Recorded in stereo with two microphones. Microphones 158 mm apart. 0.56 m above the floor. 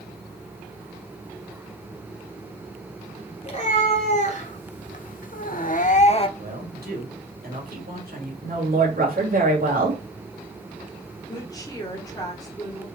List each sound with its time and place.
3.4 s a cat meowing: 40° left (ahead or behind), 1.4 m; by 6.3 s 30° left (ahead or behind), 0.5 m
6.4 s a man speaking: 60° right (ahead or behind), 2 m
8.4 s a woman speaking: 60° right (ahead or behind), 2 m
11.3 s a woman speaking: 20° left (ahead or behind), 1.1 m